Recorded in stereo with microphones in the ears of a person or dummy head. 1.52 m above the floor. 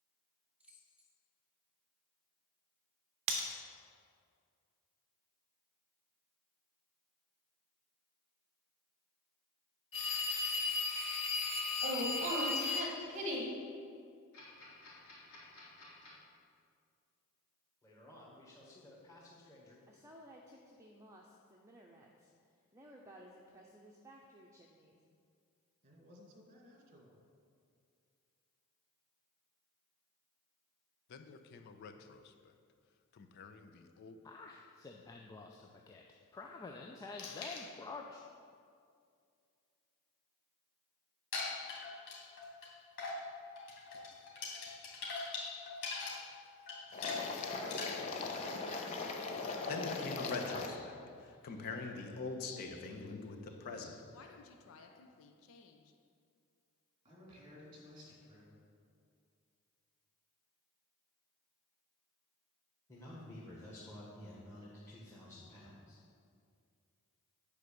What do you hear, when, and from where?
0.6 s keys jangling: 5° right (ahead or behind), 0.9 m
3.3 s breaking glass: 30° right (ahead or behind), 0.8 m
9.9 s a phone ringing: 35° left (ahead or behind), 1.5 m
11.8 s a woman speaking: 40° right (ahead or behind), 1.5 m
14.3 s ticking: 75° left (ahead or behind), 3.5 m
17.8 s a man speaking: 15° left (ahead or behind), 1.8 m
19.9 s a woman speaking: 15° right (ahead or behind), 0.6 m
25.8 s a man speaking: 40° right (ahead or behind), 1.9 m
31.1 s a man speaking: 65° left (ahead or behind), 0.8 m
34.2 s a man speaking: 25° left (ahead or behind), 0.6 m
37.2 s chewing: 70° left (ahead or behind), 2.5 m
41.3 s a chime: 65° left (ahead or behind), 3 m
46.9 s boiling: 40° left (ahead or behind), 1.1 m
49.7 s a man speaking: 55° left (ahead or behind), 1.2 m
54.1 s a woman speaking: 80° left, 0.8 m
57.0 s a man speaking: 25° right (ahead or behind), 4 m
62.9 s a man speaking: 15° left (ahead or behind), 1.6 m